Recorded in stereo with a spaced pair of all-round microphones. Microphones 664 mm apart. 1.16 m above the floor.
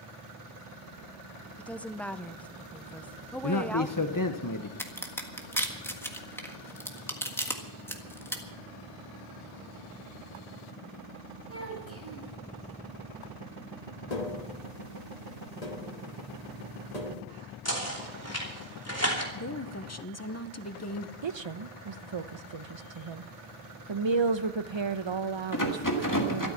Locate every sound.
1.6 s a woman speaking: centre (ahead or behind), 0.7 m
3.4 s a man speaking: 30° left (ahead or behind), 0.9 m
4.8 s a crack: 5° left (ahead or behind), 1.6 m
11.5 s a child speaking: 20° right (ahead or behind), 5.5 m
14.1 s tapping: 75° left (ahead or behind), 1.3 m
17.6 s knocking: 20° left (ahead or behind), 3 m
19.3 s a woman speaking: 25° left (ahead or behind), 0.8 m
21.2 s a woman speaking: 45° right (ahead or behind), 0.7 m
25.5 s a rattle: 30° left (ahead or behind), 1.8 m